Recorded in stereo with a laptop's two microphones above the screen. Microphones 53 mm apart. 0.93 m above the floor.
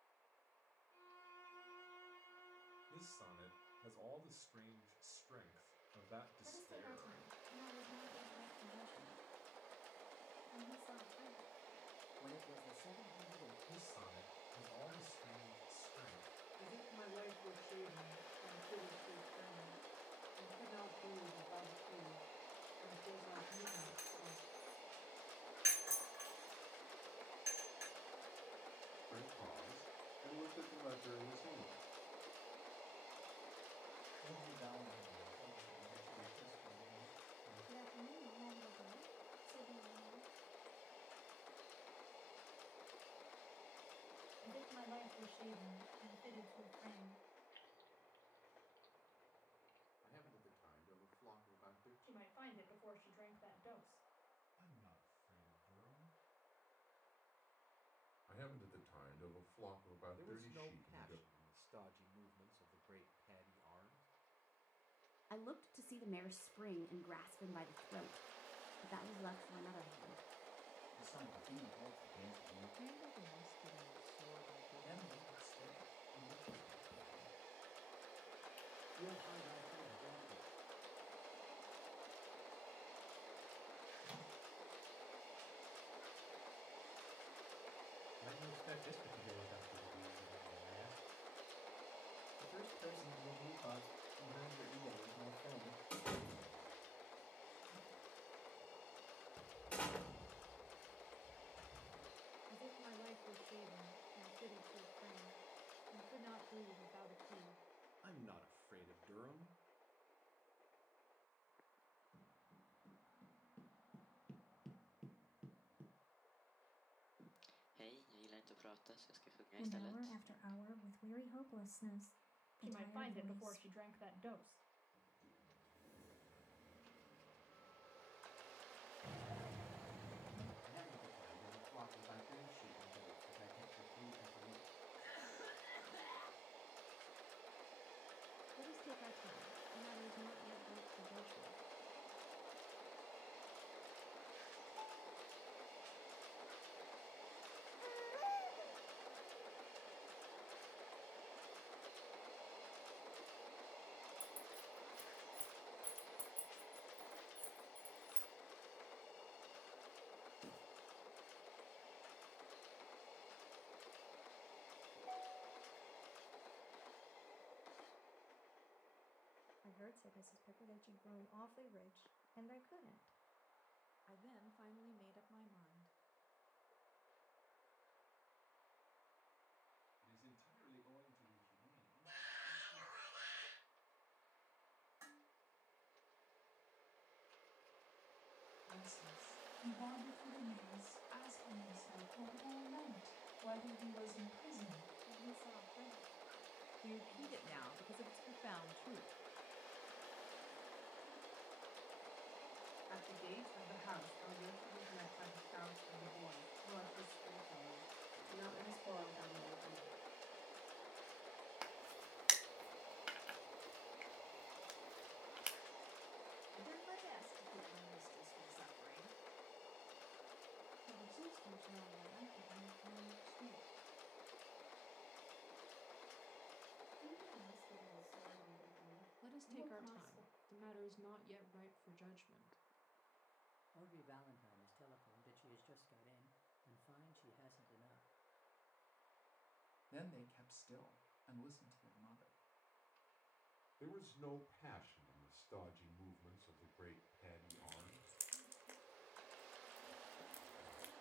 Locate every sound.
0.9 s a violin: 60° left (ahead or behind), 1.8 m
2.9 s a man speaking: 80° right, 1.3 m
6.4 s a woman speaking: 50° right (ahead or behind), 3.5 m
10.5 s a woman speaking: 55° left (ahead or behind), 1.5 m
12.2 s a man speaking: 50° left (ahead or behind), 1.3 m
13.7 s a man speaking: 75° left (ahead or behind), 3.5 m
16.6 s a woman speaking: 75° left (ahead or behind), 2 m
23.4 s a doorbell: 65° right (ahead or behind), 2.5 m
29.1 s a man speaking: 55° left (ahead or behind), 2 m
34.2 s a man speaking: 75° right (ahead or behind), 3.5 m
37.7 s a woman speaking: 45° left (ahead or behind), 1.2 m
44.4 s a woman speaking: 35° right (ahead or behind), 2.5 m
47.5 s keys jangling: 70° left (ahead or behind), 0.8 m
50.0 s a man speaking: 75° left (ahead or behind), 1.7 m
52.0 s a woman speaking: 80° left, 4 m
54.6 s a man speaking: 60° right (ahead or behind), 4.5 m
58.3 s a man speaking: 50° left (ahead or behind), 2 m
60.2 s a man speaking: 60° right (ahead or behind), 1.1 m
65.3 s a woman speaking: 50° left (ahead or behind), 0.6 m
71.0 s a man speaking: 70° left (ahead or behind), 4 m
72.8 s a woman speaking: 15° right (ahead or behind), 0.5 m
74.8 s a woman speaking: 60° left (ahead or behind), 3 m
76.5 s a finger snap: 35° left (ahead or behind), 1.2 m
79.0 s a man speaking: 50° right (ahead or behind), 3 m
84.0 s a microwave: 25° right (ahead or behind), 1.0 m
88.2 s a man speaking: 70° right (ahead or behind), 1.4 m
92.4 s a man speaking: 70° left (ahead or behind), 1.5 m
95.9 s a door slam: 25° left (ahead or behind), 1.7 m
102.5 s a woman speaking: 35° right (ahead or behind), 0.6 m
108.0 s a man speaking: 35° right (ahead or behind), 0.8 m
112.1 s footsteps: 60° left (ahead or behind), 2.5 m; by 116.0 s 40° right (ahead or behind), 1.5 m
117.2 s singing: 10° left (ahead or behind), 0.5 m
119.6 s a woman speaking: 70° left (ahead or behind), 0.9 m
122.6 s a woman speaking: 30° right (ahead or behind), 0.8 m
124.9 s a sliding door: 85° left, 2 m
129.0 s breathing: 60° right (ahead or behind), 2 m
130.7 s a man speaking: 65° left (ahead or behind), 2.5 m
135.0 s a cough: 60° left (ahead or behind), 1.5 m
138.6 s a woman speaking: 15° left (ahead or behind), 0.5 m
144.7 s a ringtone: 60° right (ahead or behind), 3.5 m
147.8 s a baby crying: 75° left (ahead or behind), 0.6 m
154.2 s keys jangling: 35° left (ahead or behind), 1.4 m
160.4 s writing: 55° right (ahead or behind), 4 m
164.9 s a ringtone: 40° right (ahead or behind), 2.5 m
169.6 s a woman speaking: 40° left (ahead or behind), 0.8 m
174.1 s a woman speaking: 10° left (ahead or behind), 1.2 m
180.0 s a man speaking: 65° left (ahead or behind), 2.5 m
182.1 s a shout: 60° right (ahead or behind), 3.5 m
185.0 s dishes clattering: 75° right (ahead or behind), 3 m
188.7 s a woman speaking: 75° left (ahead or behind), 4 m
195.1 s a woman speaking: 40° left (ahead or behind), 1.7 m
196.8 s a woman speaking: 35° left (ahead or behind), 0.8 m
202.9 s a woman speaking: 45° left (ahead or behind), 1.8 m
208.2 s a woman speaking: 70° right (ahead or behind), 2.0 m
211.6 s a crack: 20° right (ahead or behind), 0.7 m
216.5 s a woman speaking: 65° right (ahead or behind), 1.4 m
220.9 s a woman speaking: 75° right (ahead or behind), 1.7 m
227.0 s a woman speaking: 85° left, 3 m
229.2 s a woman speaking: 5° left (ahead or behind), 1.3 m
233.7 s a man speaking: 40° left (ahead or behind), 0.9 m
239.9 s a woman speaking: 55° left (ahead or behind), 1.2 m
243.8 s a man speaking: 60° left (ahead or behind), 2.5 m
247.5 s crushing: 45° right (ahead or behind), 0.6 m